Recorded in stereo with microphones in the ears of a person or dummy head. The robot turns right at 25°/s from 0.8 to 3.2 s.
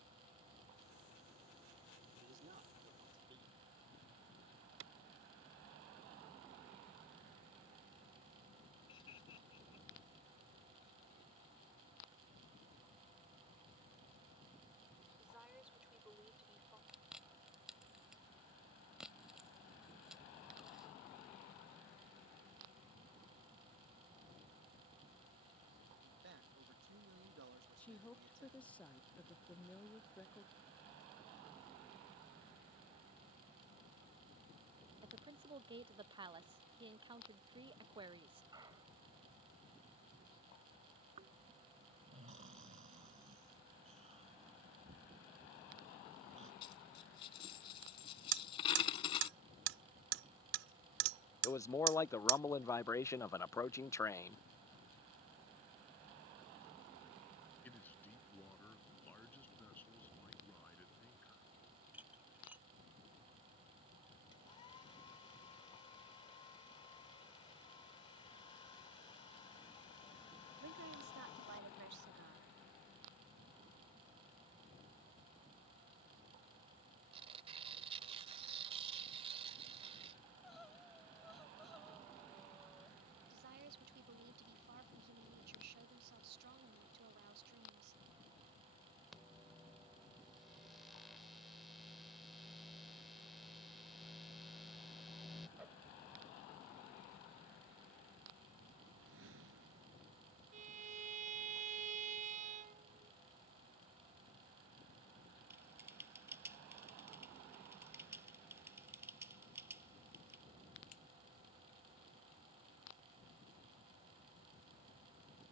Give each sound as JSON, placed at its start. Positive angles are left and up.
{"t": 2.1, "sound": "a man speaking", "side_deg": -55}
{"t": 4.8, "sound": "a clap", "side_deg": -75}
{"t": 8.9, "sound": "laughter", "side_deg": 30}
{"t": 15.2, "sound": "a woman speaking", "side_deg": 0}
{"t": 16.9, "sound": "chewing", "side_deg": -5}
{"t": 26.0, "sound": "a man speaking", "side_deg": -65}
{"t": 27.8, "sound": "a woman speaking", "side_deg": 5}
{"t": 35.0, "sound": "a woman speaking", "side_deg": -25}
{"t": 38.5, "sound": "a clunk", "side_deg": -20}
{"t": 41.2, "sound": "snoring", "side_deg": -35}
{"t": 46.6, "sound": "a dropped coin", "side_deg": 30}
{"t": 48.3, "sound": "hammering", "side_deg": -75}
{"t": 51.4, "sound": "a man speaking", "side_deg": 20}
{"t": 57.6, "sound": "a man speaking", "side_deg": 10}
{"t": 61.9, "sound": "cutlery clinking", "side_deg": -5}
{"t": 64.3, "sound": "a hair dryer", "side_deg": 35}
{"t": 70.6, "sound": "a woman speaking", "side_deg": -65}
{"t": 77.1, "sound": "tearing paper", "side_deg": -35}
{"t": 80.2, "sound": "crying", "side_deg": 0}
{"t": 83.3, "sound": "a woman speaking", "side_deg": -60}
{"t": 89.1, "sound": "a microwave", "side_deg": 0}
{"t": 95.6, "sound": "a whoosh", "side_deg": -5}
{"t": 98.8, "sound": "a whoosh", "side_deg": -80}
{"t": 100.5, "sound": "a violin", "side_deg": -40}
{"t": 105.5, "sound": "typing on a keyboard", "side_deg": -15}
{"t": 110.9, "sound": "scissors", "side_deg": 45}